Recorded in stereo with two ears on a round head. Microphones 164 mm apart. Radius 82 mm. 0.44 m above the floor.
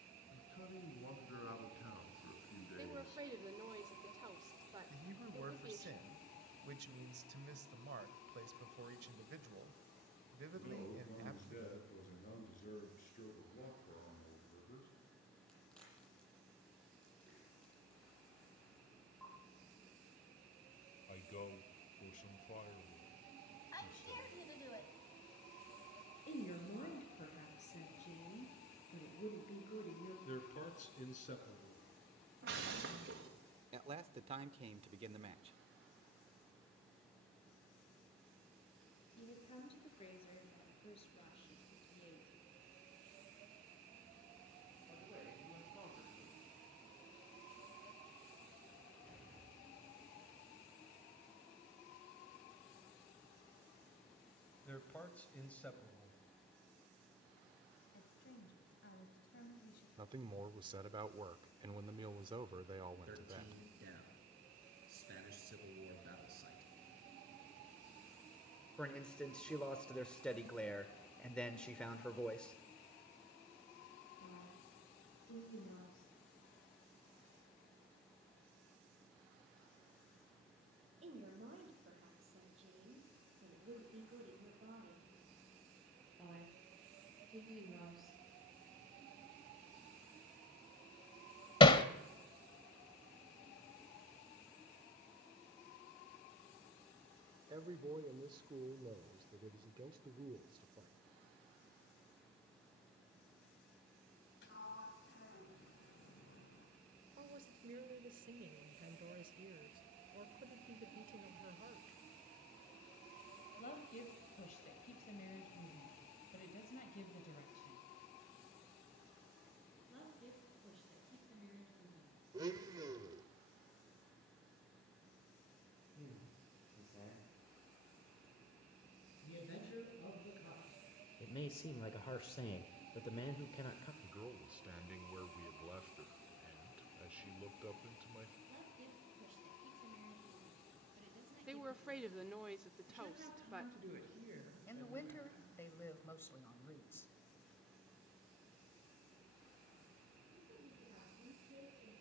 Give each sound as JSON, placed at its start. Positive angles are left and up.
{"t": 0.3, "sound": "a man speaking", "side_deg": 55, "distance_m": 4.0}
{"t": 2.8, "sound": "a woman speaking", "side_deg": -25, "distance_m": 1.5}
{"t": 4.9, "sound": "a man speaking", "side_deg": -60, "distance_m": 1.7}
{"t": 10.6, "sound": "a man speaking", "side_deg": 45, "distance_m": 7.5}
{"t": 15.5, "sound": "a crack", "side_deg": 5, "distance_m": 9.5}
{"t": 21.1, "sound": "a man speaking", "side_deg": 45, "distance_m": 1.5}
{"t": 23.7, "sound": "a woman speaking", "side_deg": 20, "distance_m": 2.5}
{"t": 26.3, "sound": "a woman speaking", "side_deg": 40, "distance_m": 5.5}
{"t": 30.2, "sound": "a man speaking", "side_deg": 45, "distance_m": 4.5}
{"t": 32.4, "sound": "breaking glass", "side_deg": -60, "distance_m": 7.0}
{"t": 33.7, "sound": "a man speaking", "side_deg": -35, "distance_m": 0.9}
{"t": 39.2, "sound": "a woman speaking", "side_deg": 30, "distance_m": 7.0}
{"t": 44.9, "sound": "a man speaking", "side_deg": -5, "distance_m": 9.0}
{"t": 49.0, "sound": "an explosion", "side_deg": 5, "distance_m": 9.5}
{"t": 54.6, "sound": "a man speaking", "side_deg": 10, "distance_m": 2.0}
{"t": 57.9, "sound": "a woman speaking", "side_deg": 65, "distance_m": 2.5}
{"t": 60.0, "sound": "a man speaking", "side_deg": -25, "distance_m": 0.8}
{"t": 63.1, "sound": "a man speaking", "side_deg": -55, "distance_m": 5.5}
{"t": 68.8, "sound": "a man speaking", "side_deg": 5, "distance_m": 1.3}
{"t": 74.2, "sound": "a woman speaking", "side_deg": 75, "distance_m": 9.5}
{"t": 81.0, "sound": "a woman speaking", "side_deg": -35, "distance_m": 9.5}
{"t": 86.2, "sound": "a woman speaking", "side_deg": 0, "distance_m": 9.5}
{"t": 91.6, "sound": "hammering", "side_deg": 30, "distance_m": 1.2}
{"t": 97.5, "sound": "a man speaking", "side_deg": -25, "distance_m": 1.3}
{"t": 104.4, "sound": "a sliding door", "side_deg": 65, "distance_m": 3.5}
{"t": 107.2, "sound": "a woman speaking", "side_deg": -45, "distance_m": 1.2}
{"t": 113.6, "sound": "a woman speaking", "side_deg": 45, "distance_m": 2.5}
{"t": 119.9, "sound": "a woman speaking", "side_deg": 0, "distance_m": 6.5}
{"t": 122.3, "sound": "a blender", "side_deg": -20, "distance_m": 1.5}
{"t": 126.0, "sound": "a man speaking", "side_deg": 5, "distance_m": 8.5}
{"t": 129.2, "sound": "a man speaking", "side_deg": 80, "distance_m": 8.5}
{"t": 131.2, "sound": "a man speaking", "side_deg": 30, "distance_m": 1.1}
{"t": 134.0, "sound": "a man speaking", "side_deg": -10, "distance_m": 1.2}
{"t": 138.5, "sound": "a woman speaking", "side_deg": -45, "distance_m": 7.0}
{"t": 141.5, "sound": "a woman speaking", "side_deg": -5, "distance_m": 0.8}
{"t": 142.9, "sound": "a woman speaking", "side_deg": -45, "distance_m": 7.5}
{"t": 144.7, "sound": "a woman speaking", "side_deg": 15, "distance_m": 1.7}
{"t": 150.3, "sound": "a woman speaking", "side_deg": -35, "distance_m": 8.0}